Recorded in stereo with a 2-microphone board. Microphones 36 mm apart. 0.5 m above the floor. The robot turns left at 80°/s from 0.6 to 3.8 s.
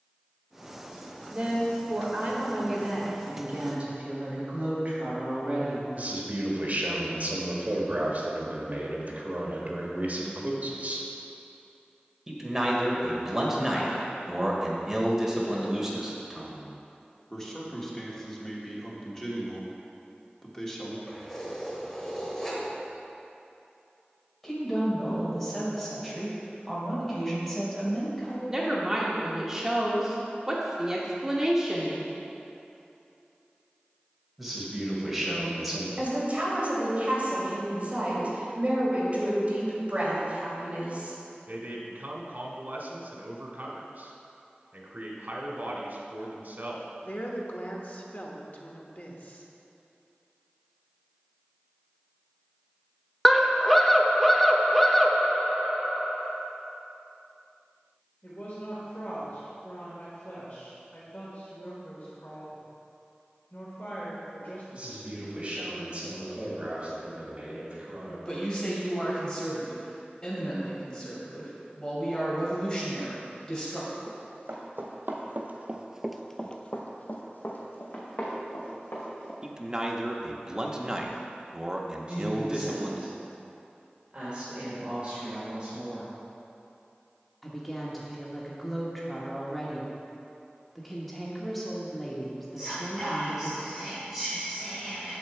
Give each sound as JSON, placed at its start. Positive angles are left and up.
{"t": 1.3, "sound": "a woman speaking", "azimuth_deg": -35, "distance_m": 1.7}
{"t": 3.2, "sound": "a woman speaking", "azimuth_deg": -95, "distance_m": 3.0}
{"t": 5.9, "sound": "a man speaking", "side_deg": -45, "distance_m": 1.5}
{"t": 12.3, "sound": "a man speaking", "side_deg": -10, "distance_m": 1.7}
{"t": 17.3, "sound": "a man speaking", "side_deg": 15, "distance_m": 1.3}
{"t": 21.1, "sound": "keys jangling", "side_deg": 10, "distance_m": 1.7}
{"t": 24.4, "sound": "a woman speaking", "side_deg": 10, "distance_m": 2.5}
{"t": 28.5, "sound": "a woman speaking", "side_deg": -15, "distance_m": 1.0}
{"t": 34.4, "sound": "a man speaking", "side_deg": -5, "distance_m": 2.0}
{"t": 36.0, "sound": "a woman speaking", "side_deg": -40, "distance_m": 2.5}
{"t": 41.5, "sound": "a man speaking", "side_deg": -55, "distance_m": 1.3}
{"t": 47.0, "sound": "a woman speaking", "side_deg": 45, "distance_m": 1.1}
{"t": 53.2, "sound": "a scream", "side_deg": 0, "distance_m": 1.0}
{"t": 58.2, "sound": "a woman speaking", "side_deg": 55, "distance_m": 1.7}
{"t": 64.7, "sound": "a man speaking", "side_deg": -30, "distance_m": 2.5}
{"t": 68.2, "sound": "a man speaking", "side_deg": 25, "distance_m": 2.5}
{"t": 74.1, "sound": "running footsteps", "side_deg": -75, "distance_m": 1.9}
{"t": 79.4, "sound": "a man speaking", "side_deg": -20, "distance_m": 0.7}
{"t": 82.1, "sound": "a woman speaking", "side_deg": -30, "distance_m": 2.0}
{"t": 87.4, "sound": "a woman speaking", "side_deg": 5, "distance_m": 1.0}
{"t": 92.6, "sound": "whispering", "side_deg": -10, "distance_m": 2.0}